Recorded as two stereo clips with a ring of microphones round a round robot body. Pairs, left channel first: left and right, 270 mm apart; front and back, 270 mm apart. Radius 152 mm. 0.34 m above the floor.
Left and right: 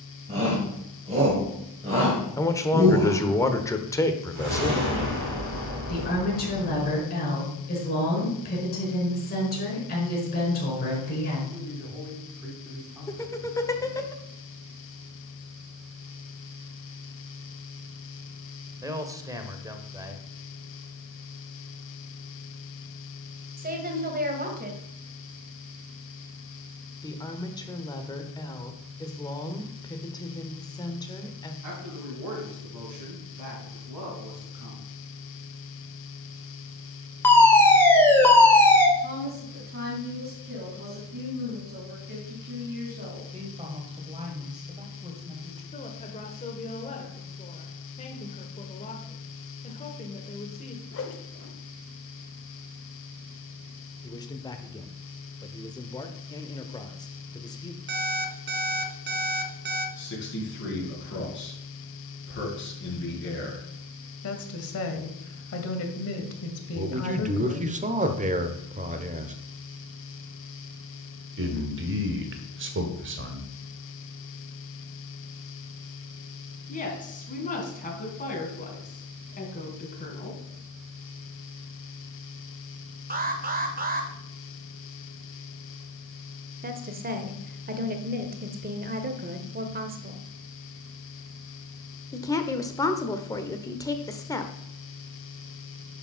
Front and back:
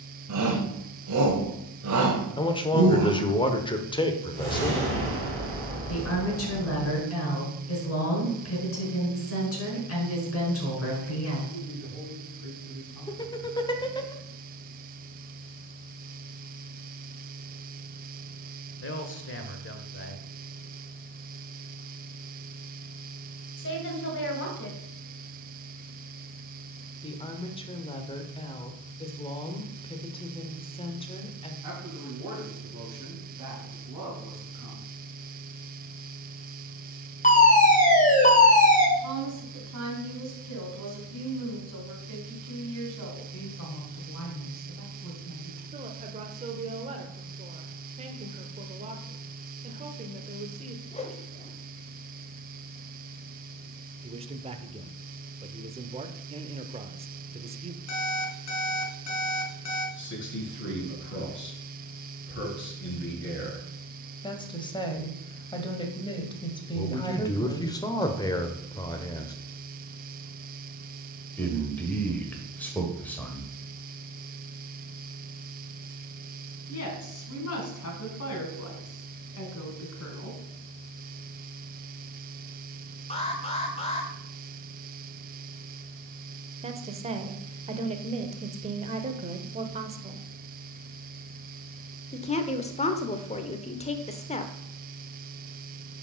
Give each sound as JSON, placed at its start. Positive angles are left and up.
{"t": 0.3, "sound": "a shout", "azimuth_deg": -155, "distance_m": 2.0}
{"t": 2.4, "sound": "a man speaking", "azimuth_deg": 30, "distance_m": 1.1}
{"t": 4.3, "sound": "a whoosh", "azimuth_deg": -110, "distance_m": 5.0}
{"t": 5.9, "sound": "a woman speaking", "azimuth_deg": 35, "distance_m": 5.5}
{"t": 11.5, "sound": "a man speaking", "azimuth_deg": 0, "distance_m": 3.0}
{"t": 13.1, "sound": "laughter", "azimuth_deg": 35, "distance_m": 1.1}
{"t": 18.8, "sound": "a man speaking", "azimuth_deg": -15, "distance_m": 1.1}
{"t": 23.6, "sound": "a woman speaking", "azimuth_deg": -40, "distance_m": 2.5}
{"t": 27.0, "sound": "a woman speaking", "azimuth_deg": 35, "distance_m": 1.3}
{"t": 31.6, "sound": "a man speaking", "azimuth_deg": -100, "distance_m": 4.5}
{"t": 37.2, "sound": "a fire alarm", "azimuth_deg": 15, "distance_m": 2.5}
{"t": 39.0, "sound": "a woman speaking", "azimuth_deg": -145, "distance_m": 3.5}
{"t": 43.3, "sound": "a woman speaking", "azimuth_deg": -20, "distance_m": 2.0}
{"t": 45.7, "sound": "a woman speaking", "azimuth_deg": 135, "distance_m": 1.2}
{"t": 50.9, "sound": "a whoosh", "azimuth_deg": 65, "distance_m": 1.1}
{"t": 54.0, "sound": "a man speaking", "azimuth_deg": 145, "distance_m": 0.8}
{"t": 57.9, "sound": "an alarm clock", "azimuth_deg": -40, "distance_m": 1.6}
{"t": 60.0, "sound": "a man speaking", "azimuth_deg": 45, "distance_m": 4.0}
{"t": 64.2, "sound": "a woman speaking", "azimuth_deg": 70, "distance_m": 1.7}
{"t": 66.8, "sound": "a man speaking", "azimuth_deg": -60, "distance_m": 1.0}
{"t": 71.4, "sound": "a man speaking", "azimuth_deg": -80, "distance_m": 1.6}
{"t": 76.7, "sound": "a woman speaking", "azimuth_deg": 30, "distance_m": 3.0}
{"t": 83.1, "sound": "an alarm", "azimuth_deg": -55, "distance_m": 1.5}
{"t": 86.6, "sound": "a woman speaking", "azimuth_deg": -125, "distance_m": 1.0}
{"t": 92.1, "sound": "a woman speaking", "azimuth_deg": 30, "distance_m": 0.9}